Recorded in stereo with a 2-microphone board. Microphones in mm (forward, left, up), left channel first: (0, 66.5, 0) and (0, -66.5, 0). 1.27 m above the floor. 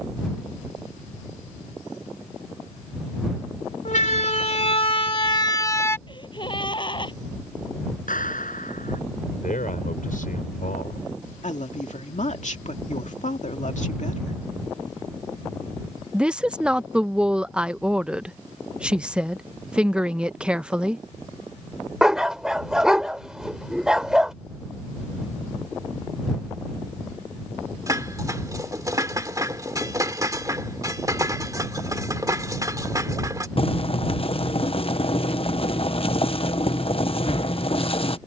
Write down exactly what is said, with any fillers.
There I hope to see you fall. I love you very much, but your father loves you better. This is not the wool I ordered, she said, fingering it carefully.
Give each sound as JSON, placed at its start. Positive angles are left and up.
{"t": 3.9, "sound": "a siren", "side_deg": 65}
{"t": 6.1, "sound": "a gasp", "side_deg": 35}
{"t": 8.1, "sound": "a clap", "side_deg": 75}
{"t": 9.4, "sound": "a man speaking", "side_deg": 85}
{"t": 11.4, "sound": "a woman speaking", "side_deg": 60}
{"t": 16.1, "sound": "a woman speaking", "side_deg": -5}
{"t": 22.0, "sound": "a dog barking", "side_deg": -5}
{"t": 27.9, "sound": "dishes clattering", "side_deg": -25}
{"t": 33.6, "sound": "boiling", "side_deg": 45}